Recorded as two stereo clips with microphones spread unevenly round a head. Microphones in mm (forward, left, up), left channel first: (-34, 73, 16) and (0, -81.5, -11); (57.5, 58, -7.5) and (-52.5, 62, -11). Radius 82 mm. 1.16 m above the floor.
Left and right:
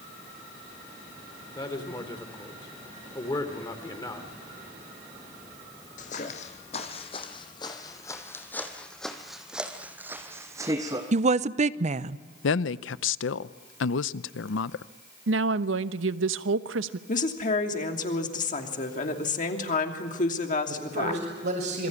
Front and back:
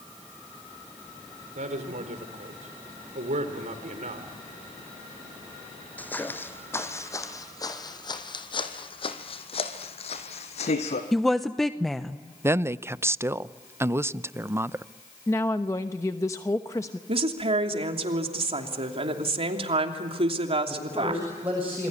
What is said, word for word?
That is more difficult. A word will not be enough. Go. He was a big man. Then they kept still and listened to their mother. Now I'm going to give this whole Christmas. Missus Perry's answer was decisive and at the same time conclusive as to the fact. Let us see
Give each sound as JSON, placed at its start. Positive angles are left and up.
{"t": 1.6, "sound": "a woman speaking", "azimuth_deg": 170, "distance_m": 3.5}
{"t": 6.0, "sound": "footsteps", "azimuth_deg": 70, "distance_m": 2.5}
{"t": 11.1, "sound": "a woman speaking", "azimuth_deg": -90, "distance_m": 0.7}
{"t": 12.4, "sound": "a woman speaking", "azimuth_deg": 110, "distance_m": 0.6}
{"t": 15.3, "sound": "a woman speaking", "azimuth_deg": -75, "distance_m": 0.9}
{"t": 17.1, "sound": "a woman speaking", "azimuth_deg": 145, "distance_m": 3.0}
{"t": 20.7, "sound": "a man speaking", "azimuth_deg": -100, "distance_m": 6.5}